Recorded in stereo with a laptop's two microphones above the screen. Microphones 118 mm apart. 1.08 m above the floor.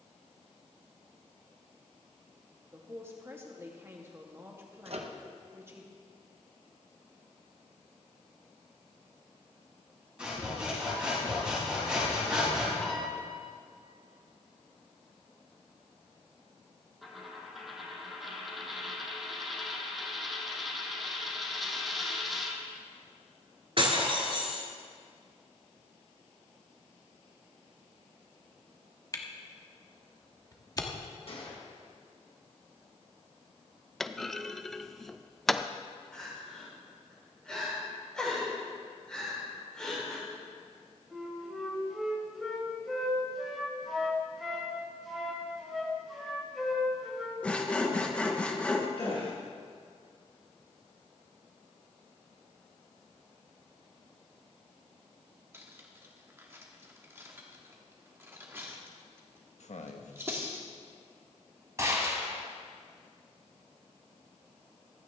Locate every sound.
2.7 s a man speaking: 20° right (ahead or behind), 2.5 m
4.8 s a microwave: 60° right (ahead or behind), 1.0 m
10.2 s sawing: 10° right (ahead or behind), 5.5 m
12.8 s a piano: 10° left (ahead or behind), 4 m
17.0 s a dropped coin: centre (ahead or behind), 3 m
23.8 s breaking glass: 45° right (ahead or behind), 1.6 m
29.1 s a camera shutter: 30° left (ahead or behind), 1.0 m
31.3 s a gunshot: 50° left (ahead or behind), 1.6 m
34.0 s a clunk: centre (ahead or behind), 0.6 m
36.1 s crying: 5° left (ahead or behind), 3.5 m
41.1 s a flute: centre (ahead or behind), 2 m
47.4 s sawing: 10° left (ahead or behind), 0.8 m
49.0 s a gasp: 55° left (ahead or behind), 4.5 m
55.5 s cutlery clinking: 20° right (ahead or behind), 1.1 m
59.6 s a man speaking: 80° left, 1.1 m
61.8 s a gunshot: 25° right (ahead or behind), 2.5 m